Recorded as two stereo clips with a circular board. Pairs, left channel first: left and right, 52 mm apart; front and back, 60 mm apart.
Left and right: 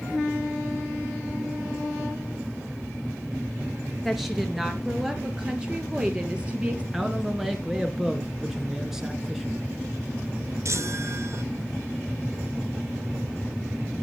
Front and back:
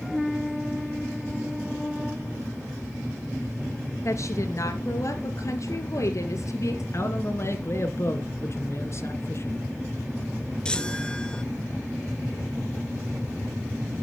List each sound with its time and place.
4.0 s a woman speaking: straight ahead, 2.5 m; by 6.8 s 25° right, 3.5 m
6.9 s a man speaking: 10° right, 1.9 m
10.7 s a chime: 75° right, 0.7 m